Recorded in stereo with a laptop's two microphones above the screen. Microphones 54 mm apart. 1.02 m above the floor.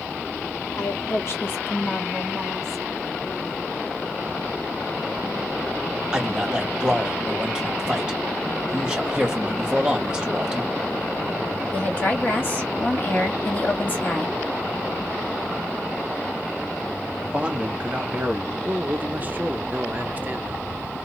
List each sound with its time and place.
0.8 s a woman speaking: 55° left (ahead or behind), 1.2 m; by 2.9 s 5° left (ahead or behind), 1.8 m
6.1 s a man speaking: 15° right (ahead or behind), 1.6 m
11.7 s a woman speaking: 35° left (ahead or behind), 1.8 m
17.2 s a man speaking: 25° right (ahead or behind), 1.4 m
18.6 s a man speaking: 30° right (ahead or behind), 0.5 m